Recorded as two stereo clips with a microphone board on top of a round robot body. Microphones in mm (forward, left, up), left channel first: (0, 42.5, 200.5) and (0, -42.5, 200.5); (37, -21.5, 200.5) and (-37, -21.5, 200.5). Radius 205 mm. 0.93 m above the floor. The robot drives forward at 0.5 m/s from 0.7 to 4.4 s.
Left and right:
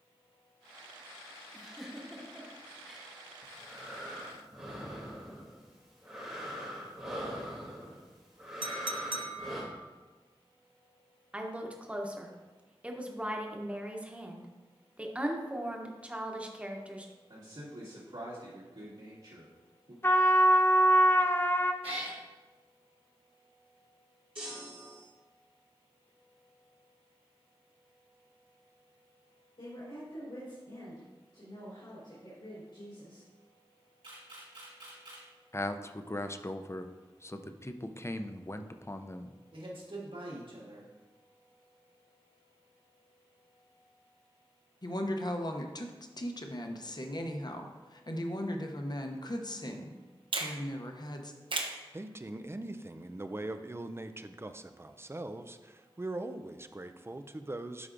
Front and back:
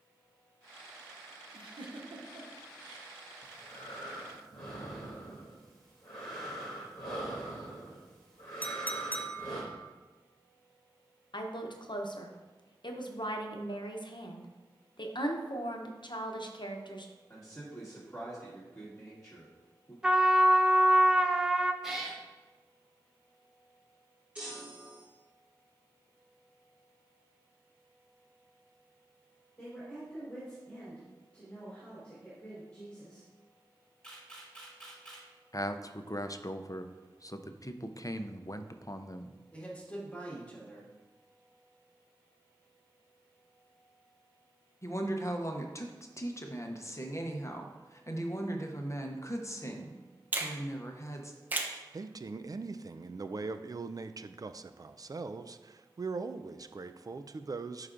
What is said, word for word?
I looked closer. It was writing in Mary's hand. The unformed, childish characters. I'm simply surprised at your good nature. They were at their wits' end to know how to get rid of Jesus. Paths were grassed over, so that people came and went upon them. They had stood by each other. He wondered how long it took to teach a man to sing anyhow, and he wondered if a man could sing, and he never had. Hating anything in the way of ill-natured gossip ourselves, we are always grateful to those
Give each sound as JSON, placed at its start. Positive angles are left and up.
{"t": 1.5, "sound": "a giggle", "azimuth_deg": 180, "distance_m": 0.7}
{"t": 3.4, "sound": "breathing", "azimuth_deg": -15, "distance_m": 1.1}
{"t": 8.6, "sound": "a clink", "azimuth_deg": -70, "distance_m": 0.6}
{"t": 11.3, "sound": "a woman speaking", "azimuth_deg": -15, "distance_m": 0.9}
{"t": 17.3, "sound": "a man speaking", "azimuth_deg": -85, "distance_m": 2.0}
{"t": 20.0, "sound": "a trumpet", "azimuth_deg": 110, "distance_m": 0.8}
{"t": 21.8, "sound": "a cat meowing", "azimuth_deg": -95, "distance_m": 1.4}
{"t": 24.4, "sound": "a chime", "azimuth_deg": -110, "distance_m": 0.7}
{"t": 29.6, "sound": "a woman speaking", "azimuth_deg": 75, "distance_m": 3.0}
{"t": 34.0, "sound": "a camera shutter", "azimuth_deg": -85, "distance_m": 3.5}
{"t": 35.5, "sound": "a man speaking", "azimuth_deg": 35, "distance_m": 0.5}
{"t": 39.5, "sound": "a man speaking", "azimuth_deg": -75, "distance_m": 1.8}
{"t": 44.8, "sound": "a woman speaking", "azimuth_deg": 50, "distance_m": 0.8}
{"t": 50.3, "sound": "a finger snap", "azimuth_deg": -115, "distance_m": 0.8}
{"t": 51.9, "sound": "a man speaking", "azimuth_deg": -150, "distance_m": 0.5}